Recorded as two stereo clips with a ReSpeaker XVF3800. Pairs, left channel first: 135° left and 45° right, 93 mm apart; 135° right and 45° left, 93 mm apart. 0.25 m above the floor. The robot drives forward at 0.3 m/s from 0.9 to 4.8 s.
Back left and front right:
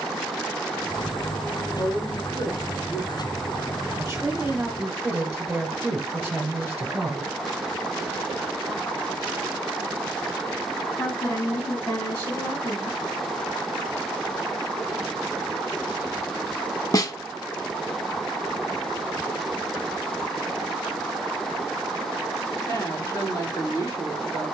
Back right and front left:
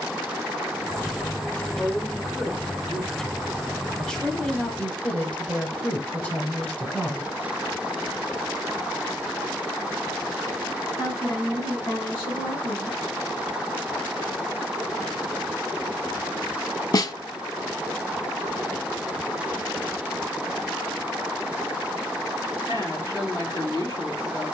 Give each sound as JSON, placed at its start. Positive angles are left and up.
{"t": 1.8, "sound": "a woman speaking", "azimuth_deg": 125, "distance_m": 2.5}
{"t": 4.0, "sound": "a woman speaking", "azimuth_deg": -55, "distance_m": 1.2}
{"t": 11.0, "sound": "a woman speaking", "azimuth_deg": 180, "distance_m": 2.5}
{"t": 16.9, "sound": "a snare drum", "azimuth_deg": 180, "distance_m": 0.5}
{"t": 22.7, "sound": "a woman speaking", "azimuth_deg": -175, "distance_m": 3.0}